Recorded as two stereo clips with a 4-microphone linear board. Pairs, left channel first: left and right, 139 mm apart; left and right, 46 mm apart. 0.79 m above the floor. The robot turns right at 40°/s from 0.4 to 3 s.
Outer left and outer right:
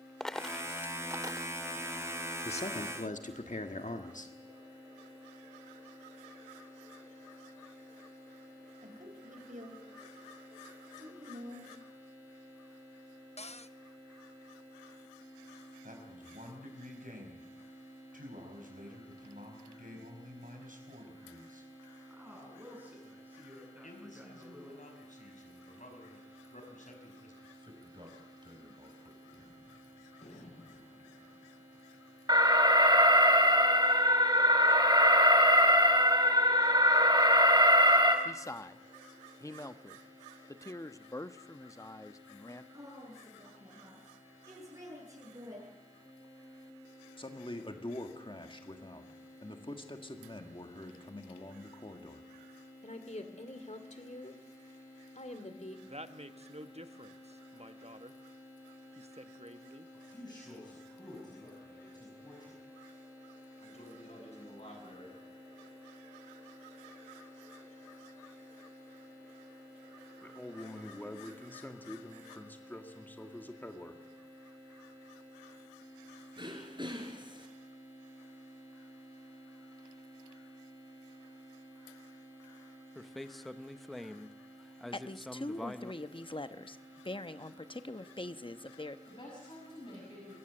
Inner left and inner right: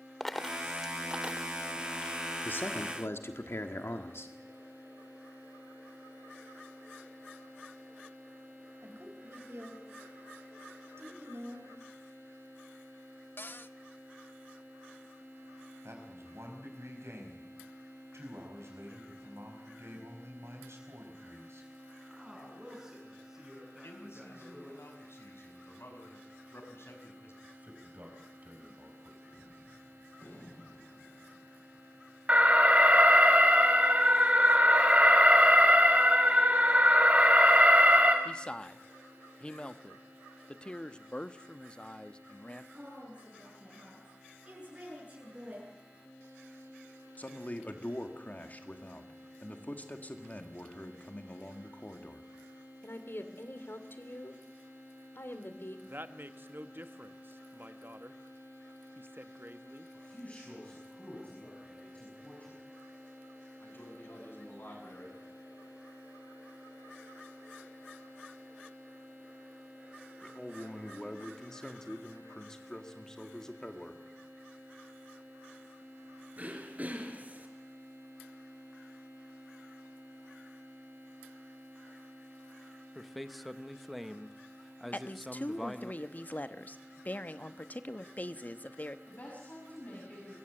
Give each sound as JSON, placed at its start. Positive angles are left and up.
{"t": 0.2, "sound": "a dropped coin", "side_deg": 5, "distance_m": 0.7}
{"t": 2.4, "sound": "a man speaking", "side_deg": 50, "distance_m": 1.4}
{"t": 8.8, "sound": "a woman speaking", "side_deg": -70, "distance_m": 4.0}
{"t": 13.4, "sound": "a cupboard door", "side_deg": 50, "distance_m": 0.7}
{"t": 15.8, "sound": "a man speaking", "side_deg": -80, "distance_m": 5.0}
{"t": 22.1, "sound": "a man speaking", "side_deg": -15, "distance_m": 8.0}
{"t": 23.8, "sound": "a man speaking", "side_deg": 70, "distance_m": 4.5}
{"t": 27.4, "sound": "a man speaking", "side_deg": -35, "distance_m": 6.0}
{"t": 29.2, "sound": "a gunshot", "side_deg": 55, "distance_m": 8.5}
{"t": 32.3, "sound": "an alarm", "side_deg": -30, "distance_m": 2.5}
{"t": 38.2, "sound": "a man speaking", "side_deg": 25, "distance_m": 0.8}
{"t": 42.7, "sound": "a woman speaking", "side_deg": -25, "distance_m": 8.5}
{"t": 47.2, "sound": "a man speaking", "side_deg": 40, "distance_m": 2.0}
{"t": 52.8, "sound": "a woman speaking", "side_deg": 55, "distance_m": 2.0}
{"t": 55.9, "sound": "a woman speaking", "side_deg": -50, "distance_m": 1.1}
{"t": 59.9, "sound": "a man speaking", "side_deg": 30, "distance_m": 6.5}
{"t": 63.6, "sound": "a man speaking", "side_deg": 55, "distance_m": 8.0}
{"t": 70.2, "sound": "a man speaking", "side_deg": 15, "distance_m": 2.0}
{"t": 76.4, "sound": "throat clearing", "side_deg": -35, "distance_m": 2.5}
{"t": 83.0, "sound": "a man speaking", "side_deg": 0, "distance_m": 0.9}
{"t": 84.9, "sound": "a woman speaking", "side_deg": 40, "distance_m": 0.9}
{"t": 89.1, "sound": "a woman speaking", "side_deg": 45, "distance_m": 6.5}